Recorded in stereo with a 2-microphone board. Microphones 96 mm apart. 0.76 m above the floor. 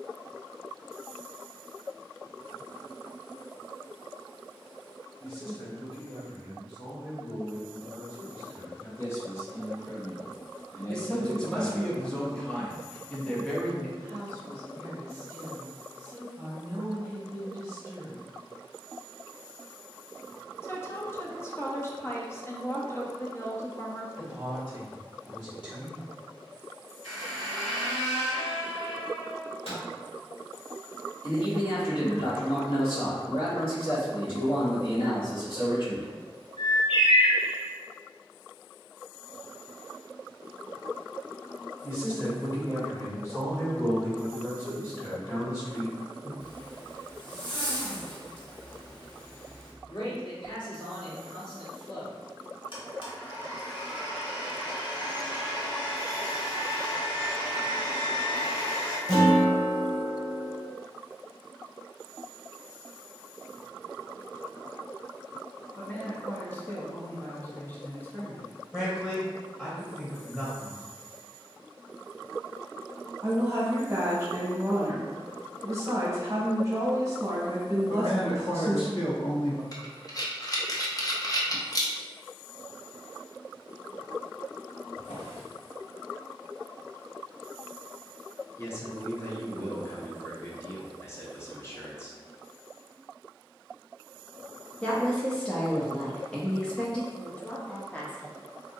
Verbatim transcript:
This was incredible. And it's subjects must be of his own kind, in their very name. The house was very still. So far, no one had been disturbed. So Tom took his father's pipes and walked over the hill to Farmer. The party was eternal. In the evening after dinner, Doctor Martineau sought, rather unsuccessfully, to go on with the analysis of Sir Richard. The assistant, looking after him, saw him rolling with the rest of his cab down the street. Great, it passes on in constant flow. A man acquires skill only by observation and experiment. Frankly, I can think of nothing. I will have your badge and your honor. Besides, having the jolliest lark I've been blessed with. Man acquires skill only. Yes, I believe that you will come in for a good deal, I said with some assurance. That was his style of life, and he expected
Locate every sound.
5.2 s a man speaking: 60° left (ahead or behind), 1.5 m
9.0 s a man speaking: 25° left (ahead or behind), 1.2 m
10.9 s a man speaking: 10° left (ahead or behind), 0.7 m
14.0 s a woman speaking: 15° right (ahead or behind), 1.2 m
20.6 s a woman speaking: 25° left (ahead or behind), 0.6 m
24.2 s a woman speaking: 65° left (ahead or behind), 1.8 m
27.0 s a squeak: 75° left (ahead or behind), 1.6 m
29.6 s a microwave: 80° left, 1.6 m
31.2 s a man speaking: 60° left (ahead or behind), 2.0 m
36.6 s a bird: 80° left, 1.9 m
41.8 s a man speaking: 30° left (ahead or behind), 1.9 m
46.4 s a zipper: 50° left (ahead or behind), 1.5 m
49.8 s a man speaking: 50° left (ahead or behind), 1.3 m
52.7 s a blender: 60° left (ahead or behind), 0.9 m
59.1 s a guitar: 45° left (ahead or behind), 1.4 m
65.8 s a man speaking: 20° left (ahead or behind), 0.8 m
68.7 s a man speaking: 15° left (ahead or behind), 0.9 m
73.2 s a woman speaking: 30° right (ahead or behind), 1.1 m
77.9 s a man speaking: 55° left (ahead or behind), 0.9 m
79.7 s breathing: 40° left (ahead or behind), 0.6 m
85.0 s a drawer: 85° left, 1.0 m
88.6 s a man speaking: 25° left (ahead or behind), 0.7 m
94.8 s a woman speaking: 10° left (ahead or behind), 0.5 m
97.1 s a woman speaking: 15° left (ahead or behind), 0.7 m